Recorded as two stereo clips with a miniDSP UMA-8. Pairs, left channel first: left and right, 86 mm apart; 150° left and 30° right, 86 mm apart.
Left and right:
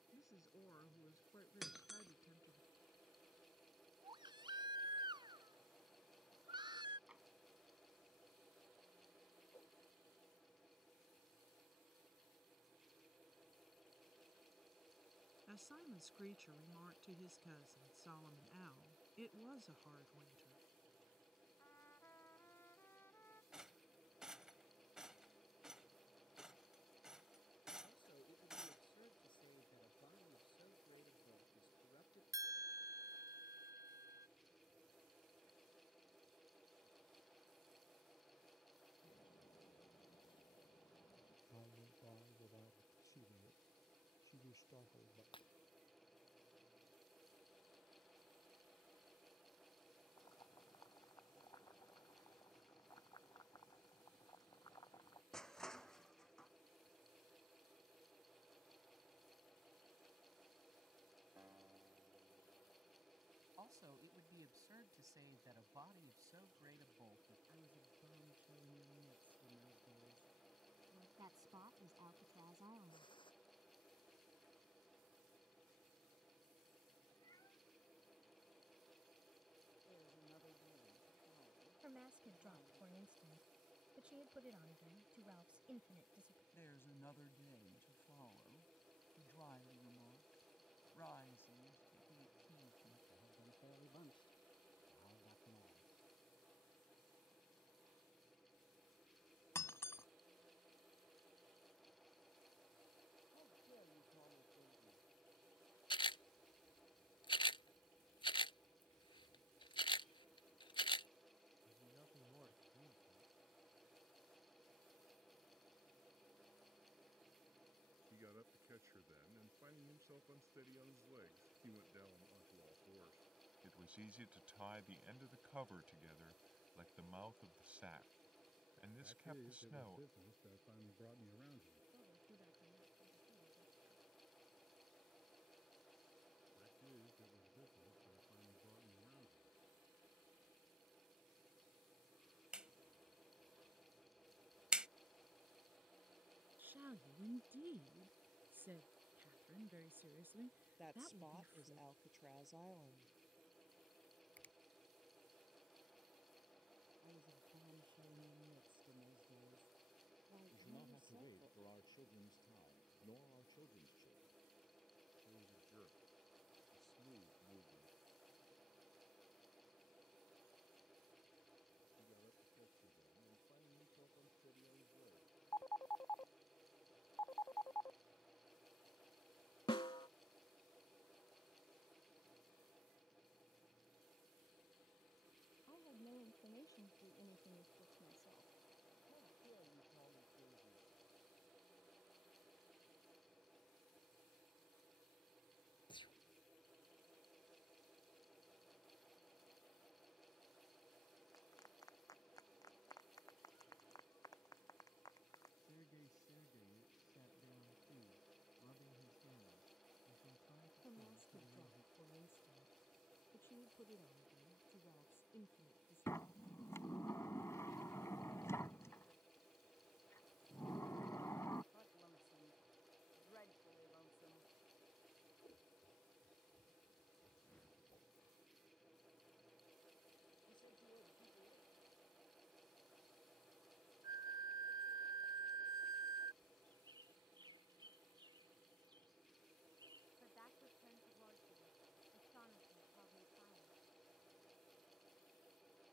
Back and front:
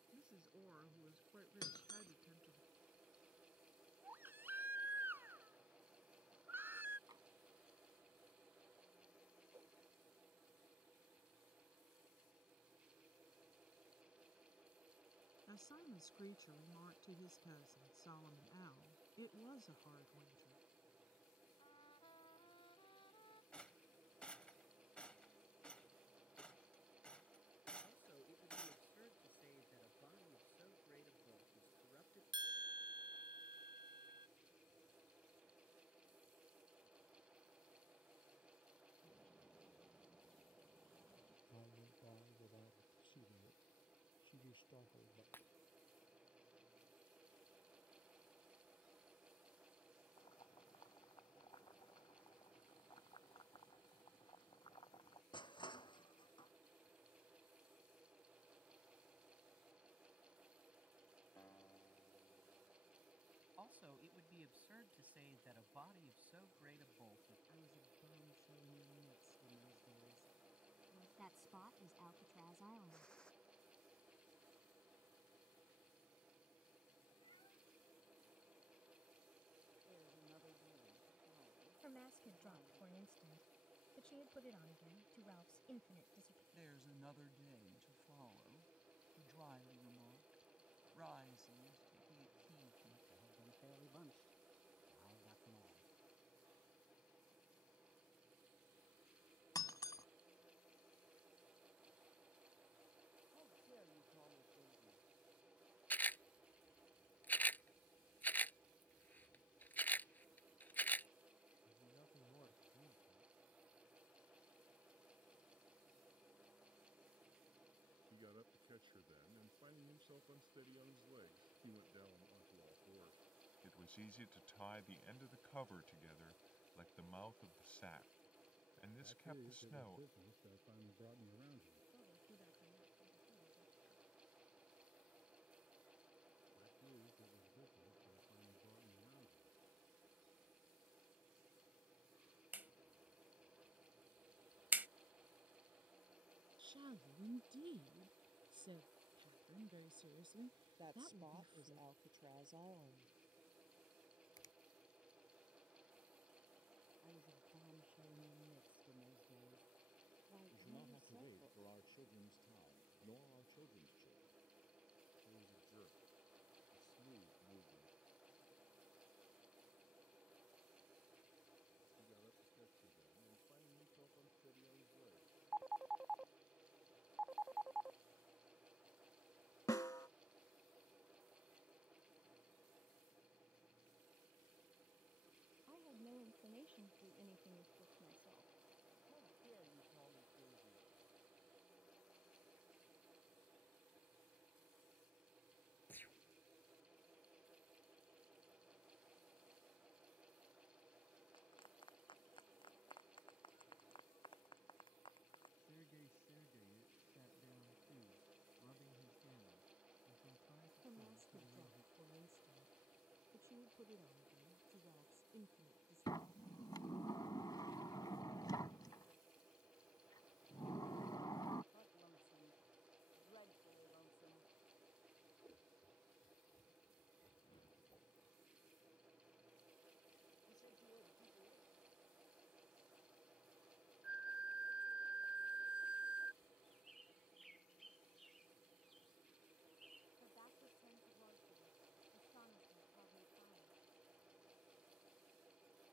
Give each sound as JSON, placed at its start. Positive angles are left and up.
{"t": 0.1, "sound": "a woman speaking", "azimuth_deg": 50}
{"t": 1.6, "sound": "breaking glass", "azimuth_deg": -175}
{"t": 4.0, "sound": "a baby crying", "azimuth_deg": -90}
{"t": 7.1, "sound": "tapping", "azimuth_deg": -15}
{"t": 9.5, "sound": "a whoosh", "azimuth_deg": 30}
{"t": 15.5, "sound": "a woman speaking", "azimuth_deg": 180}
{"t": 21.6, "sound": "a trumpet", "azimuth_deg": 155}
{"t": 23.5, "sound": "a rattle", "azimuth_deg": -160}
{"t": 27.8, "sound": "a man speaking", "azimuth_deg": 85}
{"t": 32.3, "sound": "a bell", "azimuth_deg": -45}
{"t": 39.0, "sound": "a bird", "azimuth_deg": 70}
{"t": 41.5, "sound": "a man speaking", "azimuth_deg": 140}
{"t": 45.3, "sound": "breaking glass", "azimuth_deg": 85}
{"t": 50.2, "sound": "boiling", "azimuth_deg": 130}
{"t": 55.3, "sound": "crushing", "azimuth_deg": 175}
{"t": 61.4, "sound": "a guitar", "azimuth_deg": -150}
{"t": 63.6, "sound": "a man speaking", "azimuth_deg": -95}
{"t": 67.5, "sound": "a woman speaking", "azimuth_deg": -160}
{"t": 71.2, "sound": "a woman speaking", "azimuth_deg": -120}
{"t": 72.9, "sound": "a gunshot", "azimuth_deg": 70}
{"t": 77.1, "sound": "a cat meowing", "azimuth_deg": 135}
{"t": 79.8, "sound": "a woman speaking", "azimuth_deg": 35}
{"t": 81.8, "sound": "a woman speaking", "azimuth_deg": -145}
{"t": 86.5, "sound": "a woman speaking", "azimuth_deg": 50}
{"t": 93.1, "sound": "a man speaking", "azimuth_deg": 70}
{"t": 99.5, "sound": "breaking glass", "azimuth_deg": 135}
{"t": 103.3, "sound": "a man speaking", "azimuth_deg": 80}
{"t": 105.9, "sound": "a camera shutter", "azimuth_deg": 80}
{"t": 111.6, "sound": "a man speaking", "azimuth_deg": -170}
{"t": 118.1, "sound": "a man speaking", "azimuth_deg": -40}
{"t": 123.6, "sound": "a man speaking", "azimuth_deg": -150}
{"t": 129.0, "sound": "a man speaking", "azimuth_deg": 5}
{"t": 131.9, "sound": "a woman speaking", "azimuth_deg": -145}
{"t": 136.6, "sound": "a man speaking", "azimuth_deg": 170}
{"t": 142.5, "sound": "a clap", "azimuth_deg": -30}
{"t": 146.6, "sound": "a woman speaking", "azimuth_deg": -25}
{"t": 150.8, "sound": "a woman speaking", "azimuth_deg": 0}
{"t": 154.4, "sound": "a finger snap", "azimuth_deg": 155}
{"t": 157.0, "sound": "a woman speaking", "azimuth_deg": -105}
{"t": 160.5, "sound": "a man speaking", "azimuth_deg": 125}
{"t": 165.2, "sound": "a man speaking", "azimuth_deg": 175}
{"t": 172.0, "sound": "a man speaking", "azimuth_deg": 85}
{"t": 175.5, "sound": "a phone ringing", "azimuth_deg": 50}
{"t": 179.7, "sound": "a snare drum", "azimuth_deg": 100}
{"t": 185.7, "sound": "a woman speaking", "azimuth_deg": 45}
{"t": 189.1, "sound": "a man speaking", "azimuth_deg": 70}
{"t": 195.9, "sound": "a gunshot", "azimuth_deg": 85}
{"t": 201.3, "sound": "a clap", "azimuth_deg": 135}
{"t": 205.6, "sound": "a man speaking", "azimuth_deg": 105}
{"t": 210.8, "sound": "a woman speaking", "azimuth_deg": 25}
{"t": 216.1, "sound": "a sliding door", "azimuth_deg": 135}
{"t": 221.7, "sound": "a woman speaking", "azimuth_deg": 155}
{"t": 225.4, "sound": "scissors", "azimuth_deg": 80}
{"t": 227.3, "sound": "a whoosh", "azimuth_deg": 165}
{"t": 230.5, "sound": "a man speaking", "azimuth_deg": 110}
{"t": 234.0, "sound": "a flute", "azimuth_deg": -100}
{"t": 236.4, "sound": "a bird", "azimuth_deg": -120}
{"t": 240.2, "sound": "a woman speaking", "azimuth_deg": 165}